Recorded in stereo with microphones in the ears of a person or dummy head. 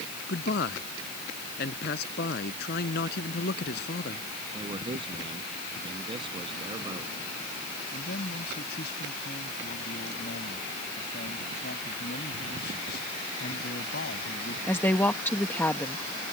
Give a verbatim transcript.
Goodbye. And passed by, trying not even to look at his father. They were his men, and this was their boat. And then once Sir Tristram turned toward the old man, he found a camp of many horses, and thereabove he As they walked to the cabin,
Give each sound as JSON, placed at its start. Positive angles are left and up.
{"t": 0.3, "sound": "a man speaking", "side_deg": 60}
{"t": 4.5, "sound": "a man speaking", "side_deg": -25}
{"t": 7.9, "sound": "a man speaking", "side_deg": 60}
{"t": 14.7, "sound": "a woman speaking", "side_deg": 5}